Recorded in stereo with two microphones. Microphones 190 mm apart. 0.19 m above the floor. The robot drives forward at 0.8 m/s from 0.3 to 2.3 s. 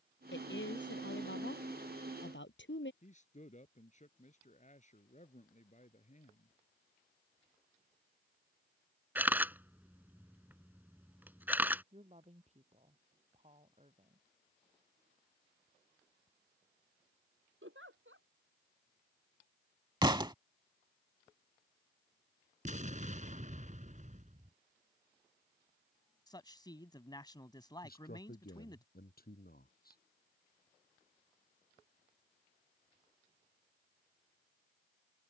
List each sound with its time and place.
0.3 s a woman speaking: 70° left (ahead or behind)
3.0 s a man speaking: 40° left (ahead or behind)
9.2 s a camera shutter: 10° right (ahead or behind)
11.9 s a woman speaking: 35° right (ahead or behind)
17.6 s a giggle: 85° right
20.0 s a thud: 25° right (ahead or behind)
22.6 s an explosion: 40° right (ahead or behind)
26.3 s a man speaking: 20° left (ahead or behind)
27.8 s a man speaking: 50° left (ahead or behind)